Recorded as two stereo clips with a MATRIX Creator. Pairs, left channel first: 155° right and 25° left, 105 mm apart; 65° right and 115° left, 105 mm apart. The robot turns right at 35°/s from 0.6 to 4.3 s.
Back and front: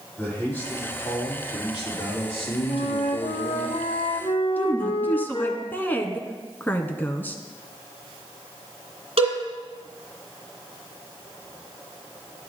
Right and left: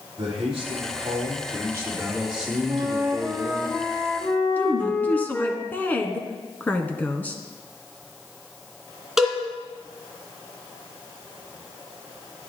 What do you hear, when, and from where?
0.2 s a man speaking: 130° left, 5 m; by 3.7 s 120° right, 5 m
2.7 s a flute: 175° left, 1.3 m; by 5.6 s 130° right, 1.3 m
4.6 s a woman speaking: 115° right, 1.3 m
9.2 s a cowbell: 25° left, 2.5 m